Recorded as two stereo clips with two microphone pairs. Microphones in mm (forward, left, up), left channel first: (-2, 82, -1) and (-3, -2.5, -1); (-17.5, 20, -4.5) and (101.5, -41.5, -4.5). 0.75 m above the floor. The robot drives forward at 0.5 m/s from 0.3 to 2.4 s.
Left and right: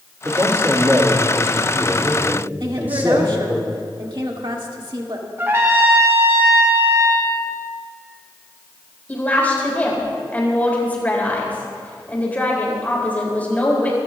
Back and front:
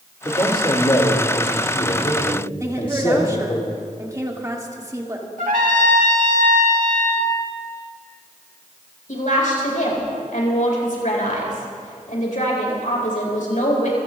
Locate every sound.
0.2 s a man speaking: 150° right, 1.9 m; by 3.6 s 160° right, 3 m
2.6 s a woman speaking: 85° right, 1.7 m
5.4 s a trumpet: 30° right, 2.0 m
9.1 s a woman speaking: 160° left, 4.5 m